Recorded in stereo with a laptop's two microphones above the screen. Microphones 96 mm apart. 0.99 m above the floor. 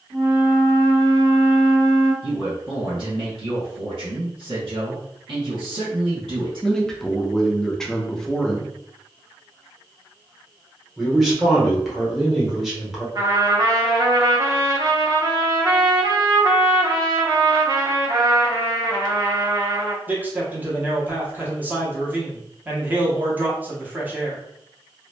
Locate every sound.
0.1 s a flute: 40° right (ahead or behind), 1.3 m
2.2 s a man speaking: 50° right (ahead or behind), 1.5 m
6.6 s a man speaking: 5° left (ahead or behind), 0.6 m
11.0 s a man speaking: centre (ahead or behind), 0.9 m
13.2 s a trumpet: 40° right (ahead or behind), 0.5 m
20.1 s a man speaking: 15° right (ahead or behind), 0.7 m